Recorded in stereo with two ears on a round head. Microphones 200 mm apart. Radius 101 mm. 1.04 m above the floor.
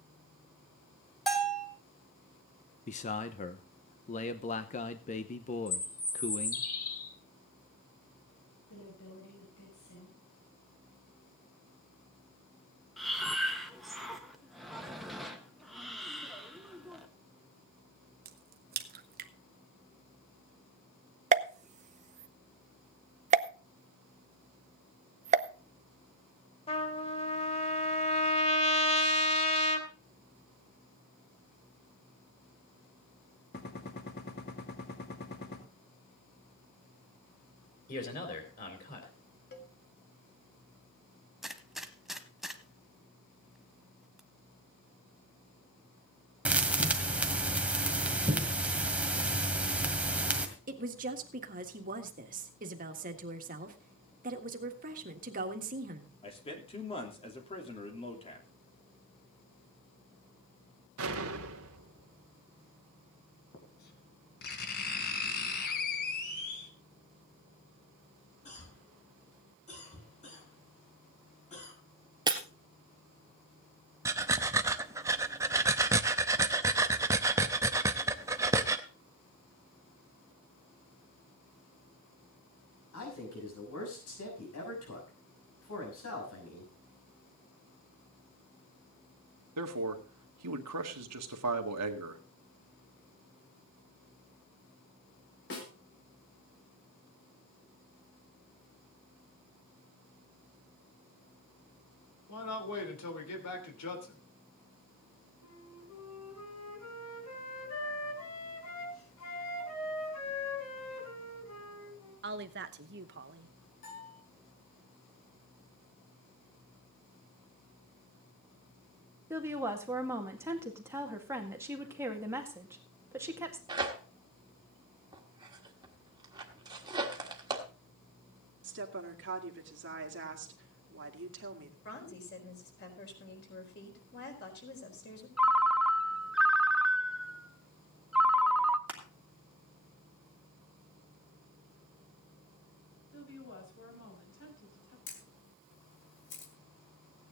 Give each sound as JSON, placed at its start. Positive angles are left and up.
{"t": 1.3, "sound": "a bell", "side_deg": 0, "distance_m": 3.5}
{"t": 2.9, "sound": "a man speaking", "side_deg": 35, "distance_m": 0.9}
{"t": 5.7, "sound": "a bird", "side_deg": 40, "distance_m": 4.5}
{"t": 8.7, "sound": "a woman speaking", "side_deg": 70, "distance_m": 5.0}
{"t": 13.0, "sound": "breathing", "side_deg": 0, "distance_m": 1.2}
{"t": 18.2, "sound": "a crack", "side_deg": -45, "distance_m": 0.9}
{"t": 21.3, "sound": "a pop", "side_deg": -35, "distance_m": 0.6}
{"t": 26.7, "sound": "a trumpet", "side_deg": 30, "distance_m": 1.9}
{"t": 33.5, "sound": "a gunshot", "side_deg": 45, "distance_m": 2.5}
{"t": 37.9, "sound": "a man speaking", "side_deg": 35, "distance_m": 4.0}
{"t": 39.5, "sound": "a cowbell", "side_deg": 45, "distance_m": 2.0}
{"t": 41.4, "sound": "a gunshot", "side_deg": 0, "distance_m": 1.0}
{"t": 46.5, "sound": "a thud", "side_deg": -5, "distance_m": 1.8}
{"t": 50.7, "sound": "a woman speaking", "side_deg": -35, "distance_m": 1.6}
{"t": 56.2, "sound": "a man speaking", "side_deg": 25, "distance_m": 3.0}
{"t": 61.0, "sound": "an explosion", "side_deg": -80, "distance_m": 1.8}
{"t": 63.5, "sound": "writing", "side_deg": 45, "distance_m": 2.5}
{"t": 68.5, "sound": "a cough", "side_deg": 35, "distance_m": 9.5}
{"t": 72.3, "sound": "breaking glass", "side_deg": -20, "distance_m": 1.7}
{"t": 74.0, "sound": "breathing", "side_deg": -10, "distance_m": 0.6}
{"t": 82.9, "sound": "a man speaking", "side_deg": 80, "distance_m": 7.0}
{"t": 89.6, "sound": "a man speaking", "side_deg": -85, "distance_m": 1.7}
{"t": 95.5, "sound": "a snare drum", "side_deg": 55, "distance_m": 4.5}
{"t": 102.3, "sound": "a man speaking", "side_deg": 85, "distance_m": 3.0}
{"t": 105.4, "sound": "a flute", "side_deg": 75, "distance_m": 4.5}
{"t": 112.2, "sound": "a woman speaking", "side_deg": -50, "distance_m": 1.1}
{"t": 113.8, "sound": "a bell", "side_deg": 60, "distance_m": 9.5}
{"t": 119.3, "sound": "a woman speaking", "side_deg": -15, "distance_m": 2.0}
{"t": 123.7, "sound": "tearing paper", "side_deg": -20, "distance_m": 1.4}
{"t": 128.6, "sound": "a woman speaking", "side_deg": -60, "distance_m": 2.0}
{"t": 131.8, "sound": "a woman speaking", "side_deg": 50, "distance_m": 4.0}
{"t": 135.4, "sound": "a ringtone", "side_deg": -5, "distance_m": 0.6}
{"t": 138.9, "sound": "crushing", "side_deg": -10, "distance_m": 3.0}
{"t": 143.1, "sound": "a woman speaking", "side_deg": 60, "distance_m": 5.5}
{"t": 145.1, "sound": "a camera shutter", "side_deg": 35, "distance_m": 3.0}